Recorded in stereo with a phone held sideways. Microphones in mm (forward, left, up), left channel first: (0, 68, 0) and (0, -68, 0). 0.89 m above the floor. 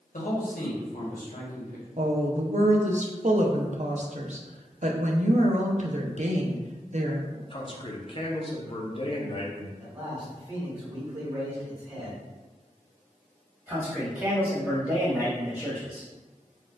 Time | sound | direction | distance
0.1 | a man speaking | 80° left | 1.1 m
2.0 | a woman speaking | 60° right (ahead or behind) | 0.5 m
7.5 | a man speaking | 40° left (ahead or behind) | 0.6 m
9.8 | a man speaking | 40° right (ahead or behind) | 1.4 m
13.7 | a man speaking | 10° right (ahead or behind) | 1.2 m